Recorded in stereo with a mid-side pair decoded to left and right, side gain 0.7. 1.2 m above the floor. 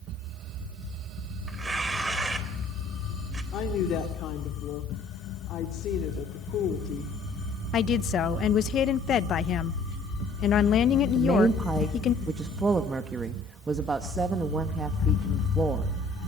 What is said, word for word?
I knew that kind of look. I'd seen it at the cruelty. I did so, and was hid and fed by him. And on landing at New York, Main Pike, he can... which is full of mercury, was about seven and one half feet from the floor.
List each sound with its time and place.
1.5 s tearing paper: 15° right, 4 m
3.5 s a woman speaking: 50° left, 3.5 m
7.7 s a woman speaking: 45° left, 0.9 m
11.2 s a woman speaking: 20° right, 1.7 m